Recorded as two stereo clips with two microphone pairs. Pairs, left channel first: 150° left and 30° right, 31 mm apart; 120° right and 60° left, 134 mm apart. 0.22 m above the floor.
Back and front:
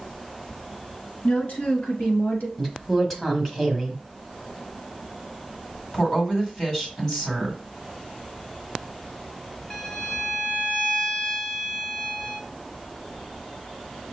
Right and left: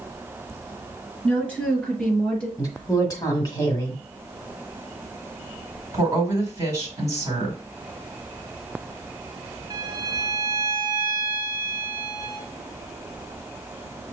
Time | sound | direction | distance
1.2 | a woman speaking | 165° left | 2 m
2.6 | a woman speaking | 130° right | 1.2 m
5.9 | a woman speaking | 110° left | 1.5 m
9.7 | a violin | 100° left | 1.7 m